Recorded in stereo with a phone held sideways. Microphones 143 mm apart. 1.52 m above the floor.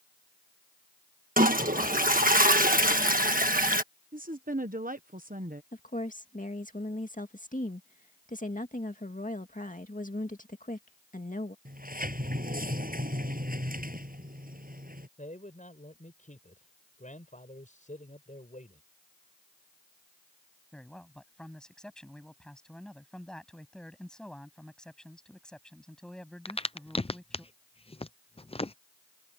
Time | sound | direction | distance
1.4 | a toilet flushing | 80° right | ?
4.1 | a woman speaking | 75° right (ahead or behind) | ?
5.7 | a woman speaking | 65° left (ahead or behind) | ?
11.7 | a sliding door | 80° right | ?
15.2 | a man speaking | 60° left (ahead or behind) | ?
20.7 | a man speaking | 5° left (ahead or behind) | ?
26.4 | a crack | 40° left (ahead or behind) | ?